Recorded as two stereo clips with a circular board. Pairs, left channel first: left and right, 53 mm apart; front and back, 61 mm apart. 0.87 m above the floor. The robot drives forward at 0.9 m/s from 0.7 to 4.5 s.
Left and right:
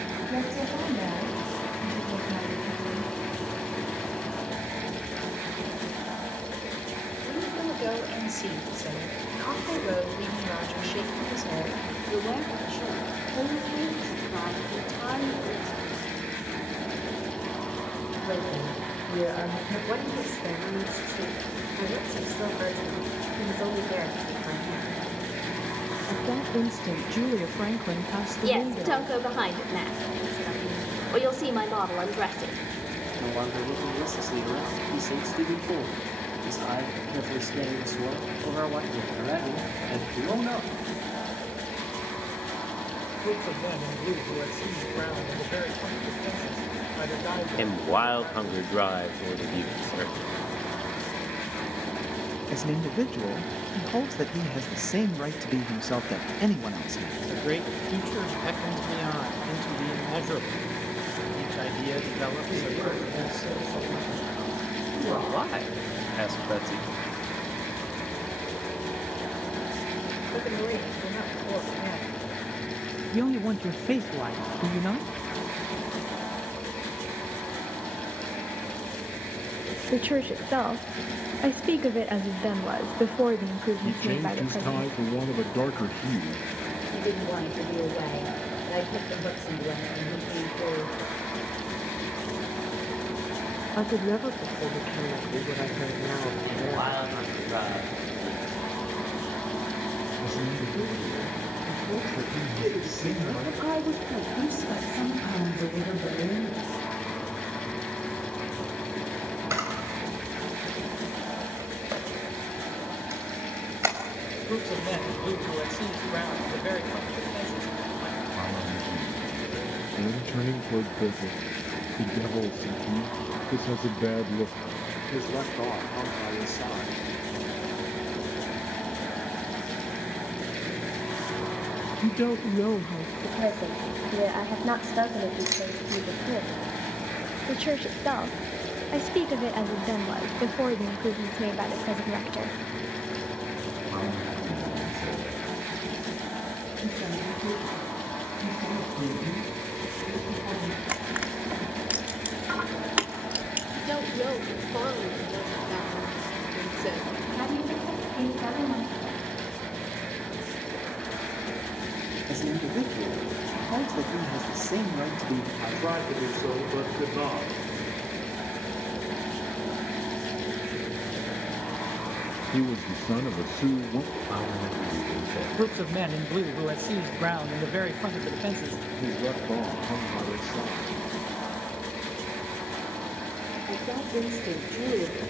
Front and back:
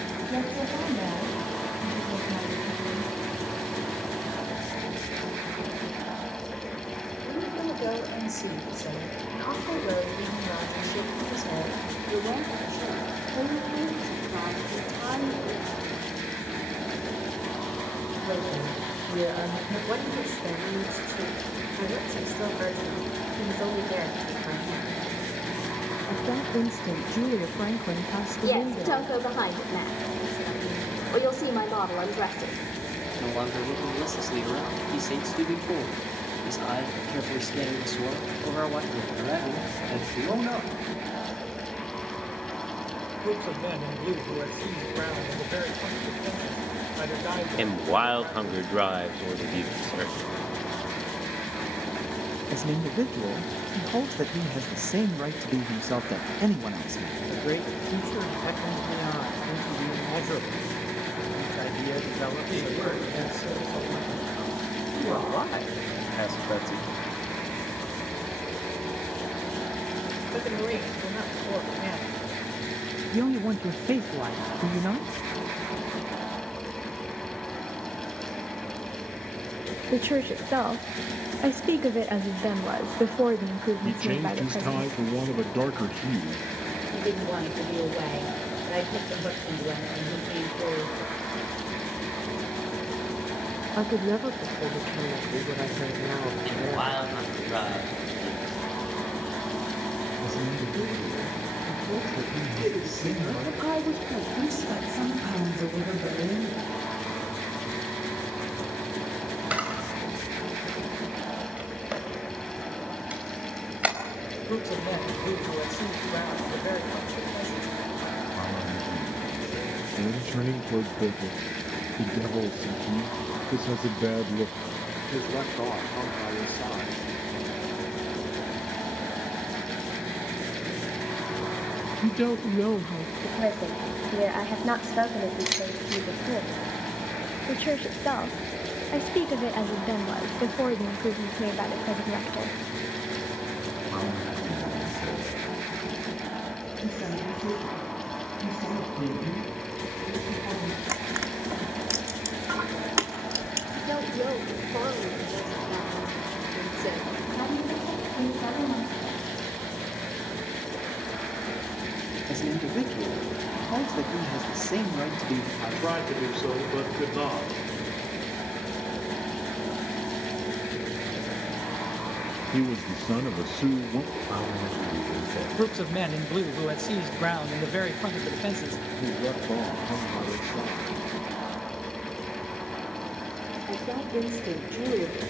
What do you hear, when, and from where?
0.3 s a woman speaking: 120° right, 5 m; by 3.1 s 135° right, 6.5 m
7.2 s a woman speaking: 5° right, 3 m
12.1 s a woman speaking: 165° left, 2.5 m
18.2 s a woman speaking: straight behind, 5.5 m
19.9 s a woman speaking: 135° right, 3 m
26.1 s a woman speaking: 5° right, 0.9 m
28.4 s a woman speaking: 5° right, 2.5 m
33.2 s a man speaking: 85° right, 2.0 m
38.9 s a man speaking: 135° right, 2.5 m
43.2 s a man speaking: 125° left, 2.5 m
47.6 s a man speaking: 115° left, 0.9 m
52.5 s a man speaking: 165° left, 0.9 m
57.3 s a man speaking: 5° left, 1.3 m
62.5 s a man speaking: 100° right, 9.5 m
65.3 s a man speaking: straight ahead, 1.4 m
70.3 s a woman speaking: 100° left, 3 m
73.1 s a man speaking: 175° right, 0.6 m
79.9 s a woman speaking: 140° right, 0.9 m
83.8 s a man speaking: 115° left, 1.0 m
86.9 s a woman speaking: 115° left, 2.5 m
93.8 s a woman speaking: 145° left, 1.0 m
96.5 s a man speaking: 90° right, 7 m
100.2 s a man speaking: 175° right, 9.5 m
102.6 s a woman speaking: 125° right, 1.7 m
104.4 s a woman speaking: 145° left, 5.5 m
109.5 s a camera shutter: 115° right, 5 m
114.5 s a man speaking: 10° left, 3.5 m
118.2 s a man speaking: 30° right, 8 m
120.0 s a man speaking: 120° left, 0.6 m
125.1 s a man speaking: 55° left, 2 m
132.0 s a woman speaking: 80° left, 0.6 m
133.4 s a woman speaking: 105° right, 1.7 m
135.4 s a camera shutter: 100° right, 3.5 m
137.5 s a woman speaking: 35° right, 0.6 m
143.8 s a man speaking: 95° right, 7 m
146.8 s a woman speaking: 55° right, 6 m
150.9 s crushing: 150° right, 1.6 m
153.7 s a woman speaking: 165° right, 2.5 m
157.3 s a woman speaking: 30° right, 7 m
162.3 s a man speaking: 75° right, 1.8 m
165.6 s a man speaking: 105° right, 3 m
172.5 s a man speaking: 95° left, 0.7 m
174.1 s a man speaking: 155° right, 3 m
175.6 s a man speaking: 70° right, 0.8 m
179.0 s a man speaking: 5° left, 1.0 m
183.7 s a woman speaking: 130° right, 2 m